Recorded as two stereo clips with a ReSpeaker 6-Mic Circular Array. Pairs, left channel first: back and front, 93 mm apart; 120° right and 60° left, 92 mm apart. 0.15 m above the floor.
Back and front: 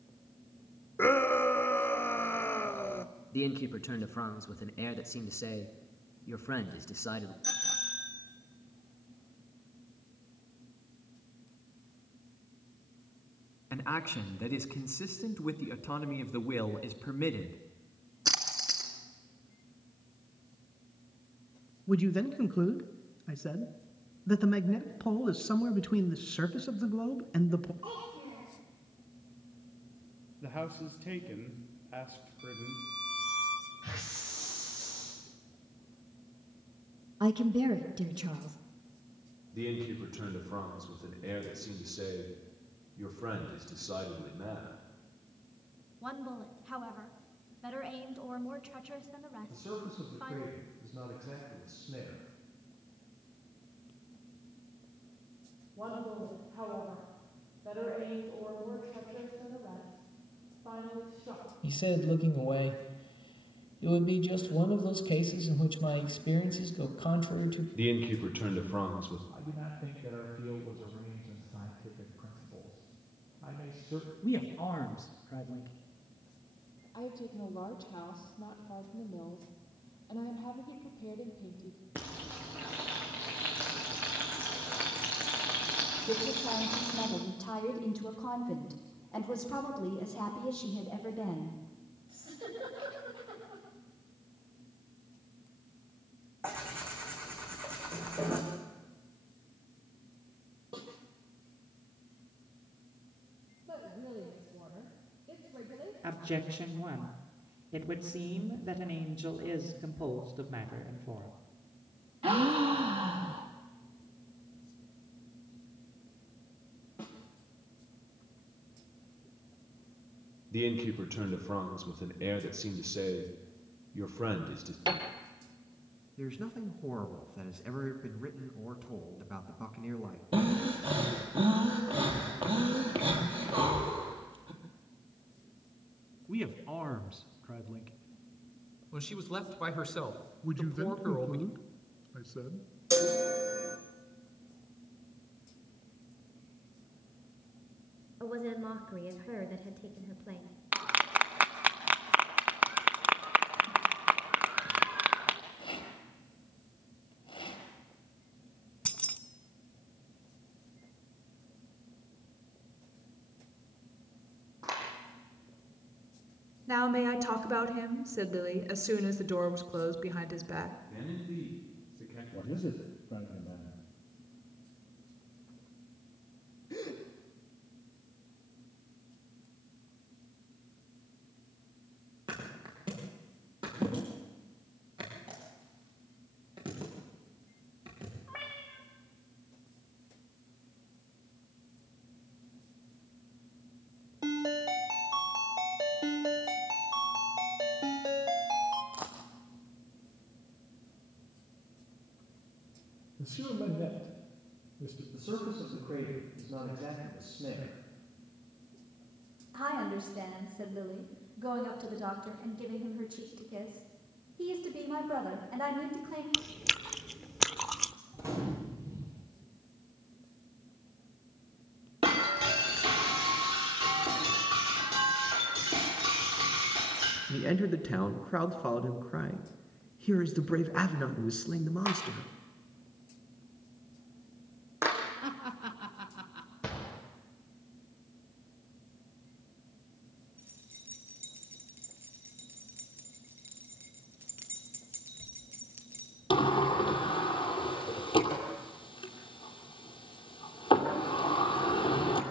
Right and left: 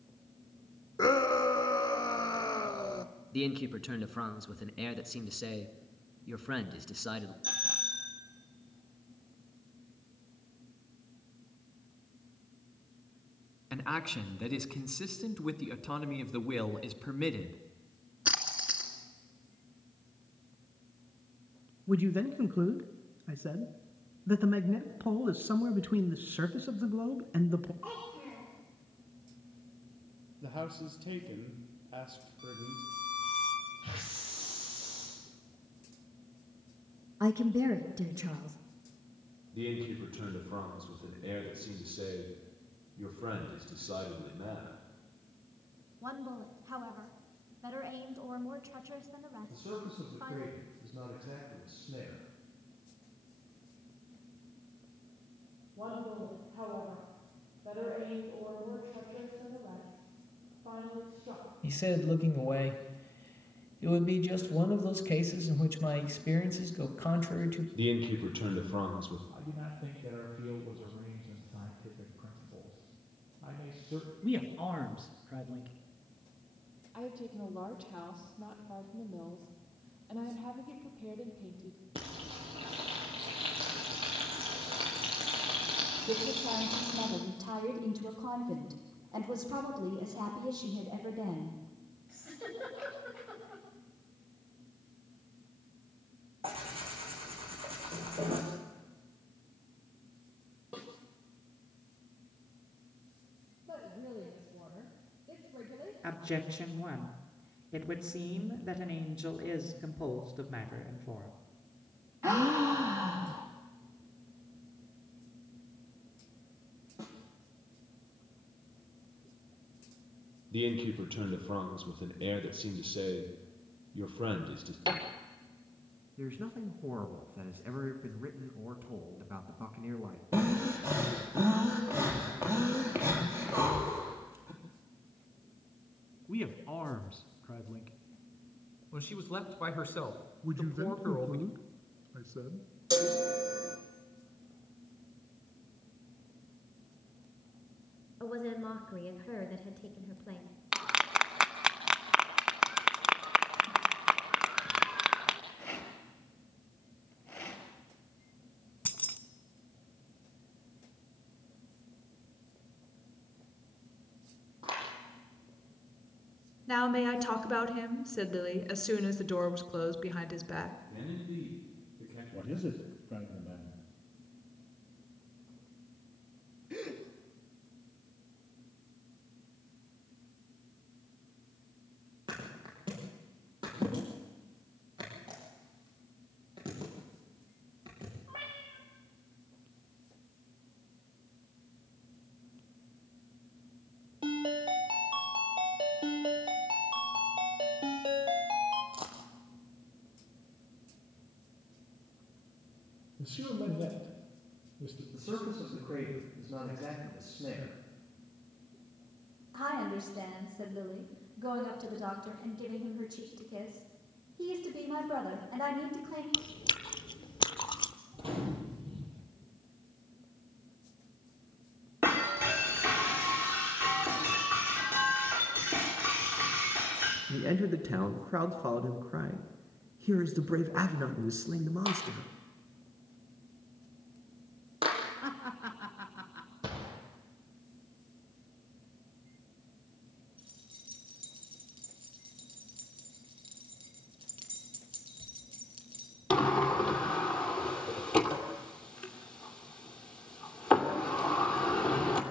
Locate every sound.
1.0 s a shout: 130° right, 1.2 m
3.3 s a man speaking: 150° left, 1.3 m
7.4 s a bicycle bell: 95° left, 5.5 m
13.7 s a man speaking: 160° left, 1.4 m
18.2 s a splash: 10° right, 1.9 m
21.9 s a man speaking: 105° left, 1.2 m
27.8 s a child speaking: 10° right, 9 m
30.4 s a man speaking: 70° left, 3 m
32.4 s a violin: 30° left, 3.5 m
33.8 s a hiss: 55° left, 6 m
37.2 s a woman speaking: 10° left, 1.9 m
39.5 s a man speaking: 45° left, 6.5 m
46.0 s a woman speaking: 75° left, 1.9 m
49.5 s a man speaking: 55° left, 7.5 m
55.8 s a woman speaking: 55° left, 9 m
61.6 s a man speaking: 175° left, 2.5 m
67.8 s a man speaking: 75° left, 3.5 m
69.3 s a man speaking: 50° left, 5 m
74.2 s a man speaking: 135° left, 2.5 m
76.9 s a woman speaking: 140° left, 5 m
82.0 s frying: 65° left, 5 m
86.1 s a woman speaking: 105° left, 6 m
92.1 s a giggle: 15° right, 9 m
96.4 s tearing paper: 65° left, 5 m
100.7 s a snare drum: 15° right, 5 m
103.7 s a woman speaking: 20° left, 4.5 m
106.0 s a man speaking: 15° right, 2.5 m
112.2 s a gasp: straight ahead, 3.5 m
117.0 s a snare drum: 110° left, 4.5 m
120.5 s a man speaking: 55° left, 3 m
124.9 s a piano: 30° left, 2.5 m
126.2 s a man speaking: 70° left, 1.6 m
130.3 s breathing: straight ahead, 3.5 m
136.3 s a man speaking: 65° right, 1.2 m
138.9 s a man speaking: 105° right, 1.6 m
140.4 s a man speaking: 95° left, 1.5 m
142.9 s a chime: 45° left, 2.5 m
148.2 s a woman speaking: 45° right, 1.7 m
150.7 s a clap: 10° right, 0.8 m
155.6 s a rattle: 165° left, 4 m
158.8 s keys jangling: 130° right, 0.7 m
164.6 s a clap: 45° left, 6.5 m
166.7 s a woman speaking: 40° right, 1.8 m
170.8 s a man speaking: 60° left, 9.5 m
172.3 s a man speaking: 145° left, 3 m
176.7 s a gasp: 140° left, 3 m
182.3 s a thud: 30° left, 9 m
188.3 s a cat meowing: 85° left, 5.5 m
194.2 s a ringtone: 40° left, 1.7 m
198.9 s a dropped coin: 70° left, 2.5 m
203.2 s a man speaking: 60° left, 6 m
205.1 s a man speaking: 10° left, 7 m
209.5 s a woman speaking: 25° left, 7 m
216.3 s chewing: 90° right, 0.8 m
218.1 s a gunshot: 55° left, 4.5 m
222.0 s breaking glass: 5° right, 5.5 m
227.3 s a man speaking: 100° left, 2.0 m
231.8 s a clap: 65° left, 4.5 m
235.2 s laughter: straight ahead, 2.5 m
236.6 s a gunshot: 100° left, 6 m
240.4 s keys jangling: 65° left, 2 m
246.3 s a sliding door: 160° left, 2.5 m